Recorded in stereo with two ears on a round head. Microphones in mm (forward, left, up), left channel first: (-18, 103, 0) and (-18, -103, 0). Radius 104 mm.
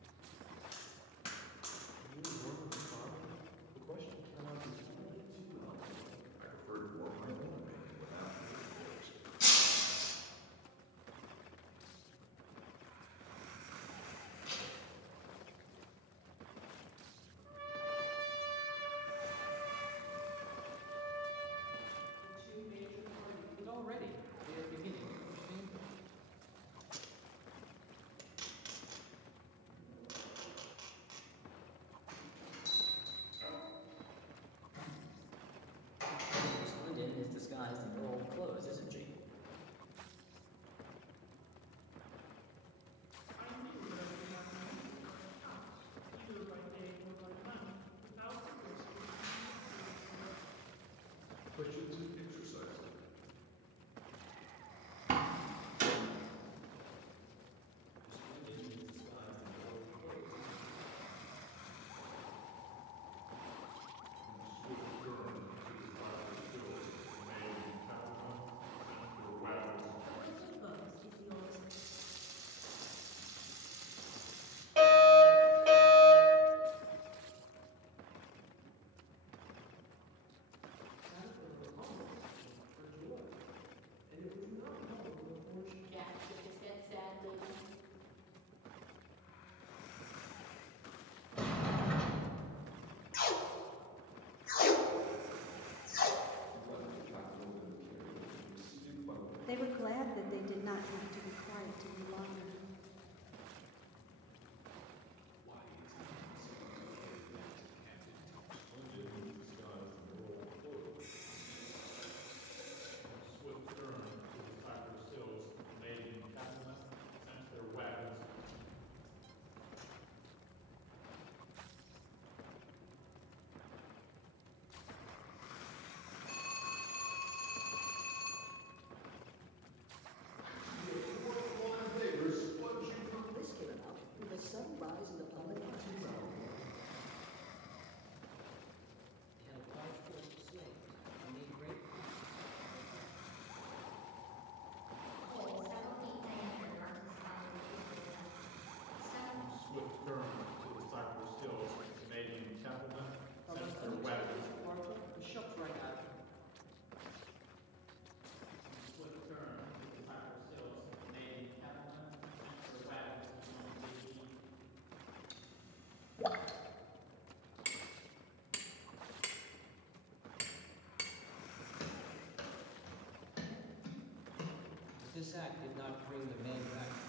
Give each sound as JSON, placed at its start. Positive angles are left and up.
{"t": 0.7, "sound": "a dropped coin", "side_deg": 25, "distance_m": 1.6}
{"t": 2.0, "sound": "a man speaking", "side_deg": 10, "distance_m": 1.1}
{"t": 4.8, "sound": "a man speaking", "side_deg": 60, "distance_m": 3.0}
{"t": 6.4, "sound": "a man speaking", "side_deg": -35, "distance_m": 1.1}
{"t": 9.4, "sound": "breaking glass", "side_deg": 55, "distance_m": 2.0}
{"t": 14.4, "sound": "tape being pulled", "side_deg": 65, "distance_m": 1.4}
{"t": 17.4, "sound": "a trumpet", "side_deg": -15, "distance_m": 1.0}
{"t": 22.2, "sound": "a woman speaking", "side_deg": 50, "distance_m": 1.3}
{"t": 23.6, "sound": "a man speaking", "side_deg": -10, "distance_m": 0.9}
{"t": 26.8, "sound": "tape being pulled", "side_deg": -20, "distance_m": 0.5}
{"t": 32.1, "sound": "a bell", "side_deg": 50, "distance_m": 2.5}
{"t": 36.6, "sound": "a man speaking", "side_deg": 15, "distance_m": 1.0}
{"t": 43.4, "sound": "a woman speaking", "side_deg": 45, "distance_m": 1.5}
{"t": 49.2, "sound": "a clap", "side_deg": 55, "distance_m": 3.0}
{"t": 51.6, "sound": "a man speaking", "side_deg": 40, "distance_m": 2.5}
{"t": 55.1, "sound": "a door slam", "side_deg": -35, "distance_m": 0.6}
{"t": 58.0, "sound": "a man speaking", "side_deg": 35, "distance_m": 1.3}
{"t": 64.3, "sound": "a man speaking", "side_deg": 65, "distance_m": 2.5}
{"t": 70.0, "sound": "a woman speaking", "side_deg": 50, "distance_m": 2.0}
{"t": 71.7, "sound": "frying", "side_deg": -15, "distance_m": 1.0}
{"t": 74.8, "sound": "a fire alarm", "side_deg": -30, "distance_m": 3.0}
{"t": 80.9, "sound": "a woman speaking", "side_deg": -30, "distance_m": 1.5}
{"t": 85.9, "sound": "a woman speaking", "side_deg": -35, "distance_m": 1.8}
{"t": 91.3, "sound": "a sliding door", "side_deg": 5, "distance_m": 0.9}
{"t": 93.1, "sound": "tape being pulled", "side_deg": 40, "distance_m": 0.5}
{"t": 96.5, "sound": "a man speaking", "side_deg": 20, "distance_m": 2.0}
{"t": 99.5, "sound": "a woman speaking", "side_deg": 15, "distance_m": 0.7}
{"t": 105.4, "sound": "a man speaking", "side_deg": 35, "distance_m": 1.1}
{"t": 108.5, "sound": "a man speaking", "side_deg": 5, "distance_m": 1.5}
{"t": 111.0, "sound": "a running tap", "side_deg": 65, "distance_m": 1.6}
{"t": 113.1, "sound": "a man speaking", "side_deg": 30, "distance_m": 1.4}
{"t": 118.3, "sound": "keys jangling", "side_deg": 15, "distance_m": 1.1}
{"t": 124.7, "sound": "keys jangling", "side_deg": 20, "distance_m": 1.6}
{"t": 126.3, "sound": "a phone ringing", "side_deg": 45, "distance_m": 1.3}
{"t": 130.4, "sound": "a man speaking", "side_deg": 35, "distance_m": 2.0}
{"t": 133.3, "sound": "a man speaking", "side_deg": -10, "distance_m": 1.0}
{"t": 135.3, "sound": "a man speaking", "side_deg": 55, "distance_m": 3.0}
{"t": 139.4, "sound": "a man speaking", "side_deg": 0, "distance_m": 1.9}
{"t": 145.1, "sound": "a woman speaking", "side_deg": 35, "distance_m": 3.0}
{"t": 149.3, "sound": "a man speaking", "side_deg": -25, "distance_m": 1.4}
{"t": 153.5, "sound": "a woman speaking", "side_deg": 10, "distance_m": 1.0}
{"t": 158.7, "sound": "a man speaking", "side_deg": 50, "distance_m": 1.7}
{"t": 165.3, "sound": "a pop", "side_deg": 10, "distance_m": 0.6}
{"t": 167.7, "sound": "hammering", "side_deg": 10, "distance_m": 0.8}
{"t": 171.8, "sound": "running footsteps", "side_deg": 40, "distance_m": 1.3}
{"t": 175.0, "sound": "a man speaking", "side_deg": 5, "distance_m": 1.7}